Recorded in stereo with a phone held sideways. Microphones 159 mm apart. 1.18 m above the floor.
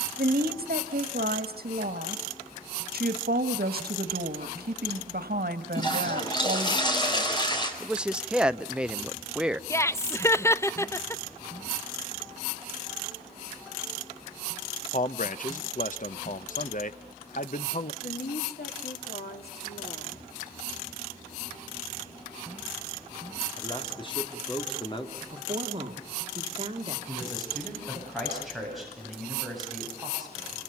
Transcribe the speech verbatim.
The needs that gave rise to law. She had followed us to the door, keeping behind Van Dam. It was his head that made him look weird. Yes! Palm branches, blessed on Palm Sunday, had been hung. The leaves that gave rise to law. At last the ship approached the mountain. Before long, we found that he was a student of Christ Church in the University of Oxford.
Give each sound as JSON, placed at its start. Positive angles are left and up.
{"t": 0.2, "sound": "a woman speaking", "side_deg": -80, "distance_m": 1.9}
{"t": 2.9, "sound": "a woman speaking", "side_deg": -75, "distance_m": 1.5}
{"t": 5.8, "sound": "a toilet flushing", "side_deg": 30, "distance_m": 5.0}
{"t": 7.8, "sound": "a man speaking", "side_deg": -5, "distance_m": 0.7}
{"t": 9.7, "sound": "laughter", "side_deg": 20, "distance_m": 0.7}
{"t": 14.9, "sound": "a man speaking", "side_deg": 55, "distance_m": 0.9}
{"t": 18.0, "sound": "a woman speaking", "side_deg": 80, "distance_m": 3.0}
{"t": 23.6, "sound": "a man speaking", "side_deg": 30, "distance_m": 3.5}
{"t": 25.2, "sound": "a woman speaking", "side_deg": -35, "distance_m": 3.0}
{"t": 27.1, "sound": "a man speaking", "side_deg": 0, "distance_m": 8.5}